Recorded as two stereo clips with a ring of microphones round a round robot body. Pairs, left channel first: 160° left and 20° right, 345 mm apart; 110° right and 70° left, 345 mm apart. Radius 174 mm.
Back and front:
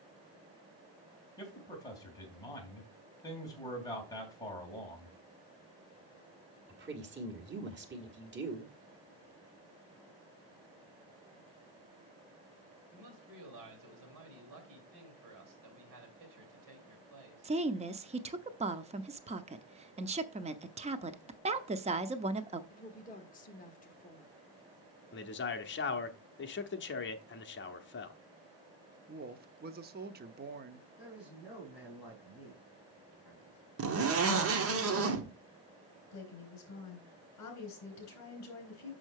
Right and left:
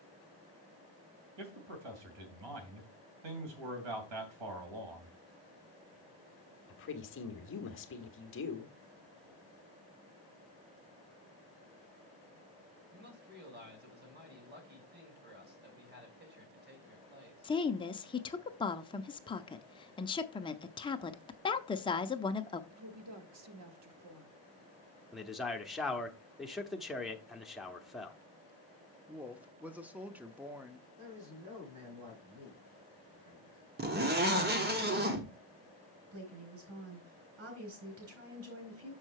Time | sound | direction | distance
1.4 | a man speaking | 80° left | 3 m
6.7 | a woman speaking | 70° right | 1.5 m
12.9 | a man speaking | 5° left | 3 m
17.4 | a woman speaking | 60° right | 0.6 m
22.7 | a woman speaking | 95° left | 1.3 m
25.1 | a man speaking | 155° left | 0.8 m
29.1 | a woman speaking | 15° right | 0.7 m
31.0 | a man speaking | 65° left | 4.5 m
33.8 | a zipper | 15° left | 1.2 m
36.1 | a woman speaking | 115° left | 3.5 m